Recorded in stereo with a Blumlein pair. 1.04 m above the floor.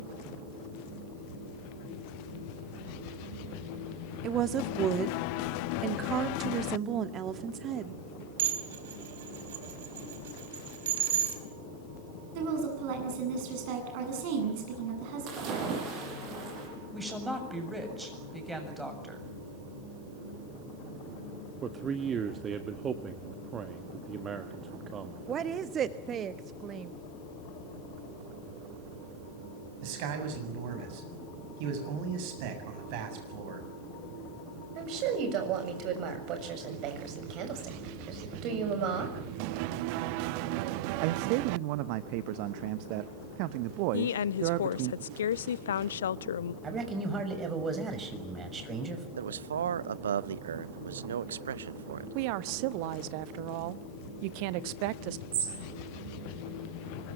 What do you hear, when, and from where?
4.2 s a woman speaking: 30° right, 2 m
8.4 s dishes clattering: 55° right, 4.5 m
12.3 s a woman speaking: 45° right, 8 m
15.3 s a splash: 40° right, 9 m
16.9 s a woman speaking: 5° right, 7.5 m
21.6 s a man speaking: 25° right, 1.5 m
25.3 s a woman speaking: 25° right, 1.2 m
29.8 s a man speaking: 45° right, 7 m
34.8 s a woman speaking: 40° right, 7 m
41.0 s a man speaking: 45° right, 1.0 m
43.9 s a woman speaking: 65° left, 0.6 m
46.6 s a man speaking: 20° right, 6 m
49.2 s a man speaking: 65° right, 0.8 m
52.1 s a woman speaking: 45° right, 1.0 m
55.3 s a bird: 55° right, 4 m